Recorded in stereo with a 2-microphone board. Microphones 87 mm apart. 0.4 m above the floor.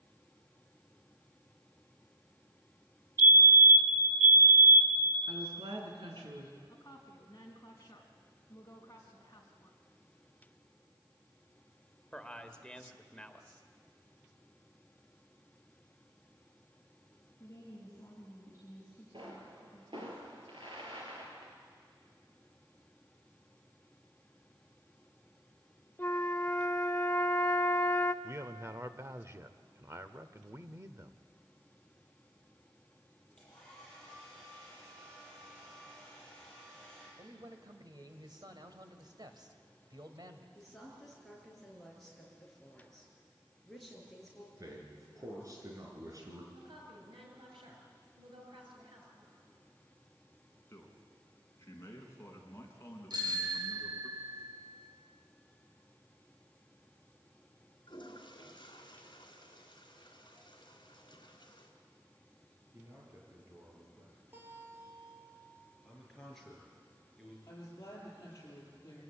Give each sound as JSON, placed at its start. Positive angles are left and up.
{"t": 3.2, "sound": "a fire alarm", "side_deg": -40, "distance_m": 5.0}
{"t": 5.3, "sound": "a woman speaking", "side_deg": -70, "distance_m": 5.0}
{"t": 6.7, "sound": "a woman speaking", "side_deg": 35, "distance_m": 4.0}
{"t": 12.1, "sound": "a man speaking", "side_deg": 10, "distance_m": 1.7}
{"t": 17.4, "sound": "a woman speaking", "side_deg": 35, "distance_m": 5.0}
{"t": 19.1, "sound": "a pop", "side_deg": -75, "distance_m": 3.5}
{"t": 26.0, "sound": "a flute", "side_deg": 25, "distance_m": 0.6}
{"t": 28.2, "sound": "a man speaking", "side_deg": -35, "distance_m": 1.0}
{"t": 33.4, "sound": "a hair dryer", "side_deg": 10, "distance_m": 8.0}
{"t": 37.2, "sound": "a man speaking", "side_deg": -55, "distance_m": 2.0}
{"t": 40.5, "sound": "a woman speaking", "side_deg": 0, "distance_m": 6.0}
{"t": 44.6, "sound": "a man speaking", "side_deg": -40, "distance_m": 6.5}
{"t": 46.5, "sound": "a woman speaking", "side_deg": -70, "distance_m": 7.0}
{"t": 50.7, "sound": "a man speaking", "side_deg": 30, "distance_m": 4.0}
{"t": 53.1, "sound": "a bicycle bell", "side_deg": -55, "distance_m": 5.5}
{"t": 57.9, "sound": "a toilet flushing", "side_deg": 60, "distance_m": 3.0}
{"t": 62.7, "sound": "a man speaking", "side_deg": -25, "distance_m": 7.0}
{"t": 64.3, "sound": "a guitar", "side_deg": -25, "distance_m": 4.0}
{"t": 65.8, "sound": "a man speaking", "side_deg": 5, "distance_m": 5.5}
{"t": 67.5, "sound": "a woman speaking", "side_deg": 35, "distance_m": 8.0}